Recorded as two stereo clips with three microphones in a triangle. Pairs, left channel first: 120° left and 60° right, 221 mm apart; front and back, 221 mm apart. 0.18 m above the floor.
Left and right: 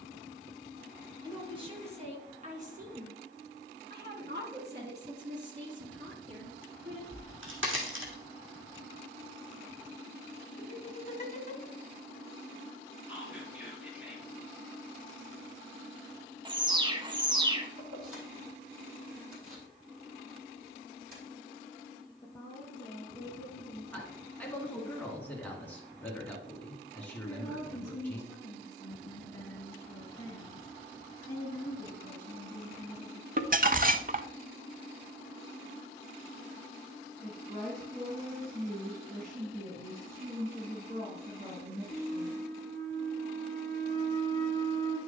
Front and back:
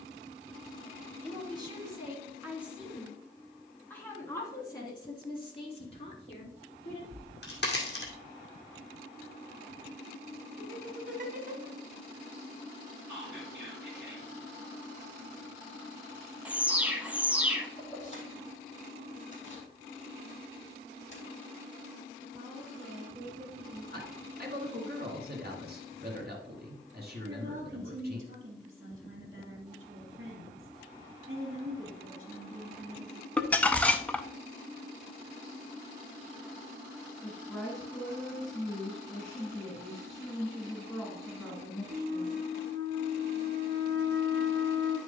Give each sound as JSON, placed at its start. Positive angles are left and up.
{"t": 1.2, "sound": "a woman speaking", "azimuth_deg": -120, "distance_m": 2.5}
{"t": 7.1, "sound": "a crack", "azimuth_deg": -40, "distance_m": 2.0}
{"t": 10.6, "sound": "laughter", "azimuth_deg": 160, "distance_m": 1.9}
{"t": 13.1, "sound": "whispering", "azimuth_deg": -145, "distance_m": 3.5}
{"t": 16.4, "sound": "an alarm", "azimuth_deg": -105, "distance_m": 0.9}
{"t": 17.8, "sound": "keys jangling", "azimuth_deg": -60, "distance_m": 4.0}
{"t": 22.2, "sound": "a woman speaking", "azimuth_deg": -135, "distance_m": 4.0}
{"t": 23.9, "sound": "a man speaking", "azimuth_deg": -160, "distance_m": 2.5}
{"t": 27.2, "sound": "a woman speaking", "azimuth_deg": -165, "distance_m": 3.5}
{"t": 33.4, "sound": "crumpling", "azimuth_deg": -80, "distance_m": 0.5}
{"t": 37.2, "sound": "a woman speaking", "azimuth_deg": -85, "distance_m": 1.9}
{"t": 41.9, "sound": "a flute", "azimuth_deg": -165, "distance_m": 2.0}